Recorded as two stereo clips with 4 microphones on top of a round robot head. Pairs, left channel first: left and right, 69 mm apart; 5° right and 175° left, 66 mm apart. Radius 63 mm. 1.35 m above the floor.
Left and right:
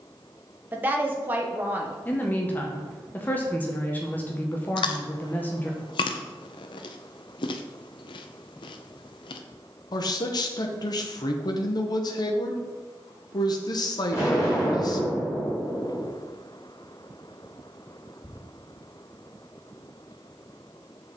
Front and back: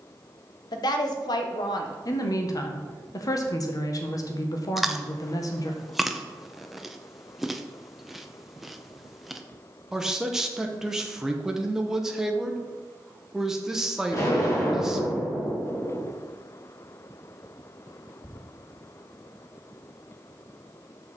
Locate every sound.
0.7 s a woman speaking: 20° right, 1.0 m
2.0 s a woman speaking: 25° left, 1.2 m
4.8 s chewing: 85° left, 0.5 m
9.9 s a man speaking: 90° left, 0.9 m
14.1 s an explosion: 25° left, 2 m
18.2 s a thud: 45° left, 0.8 m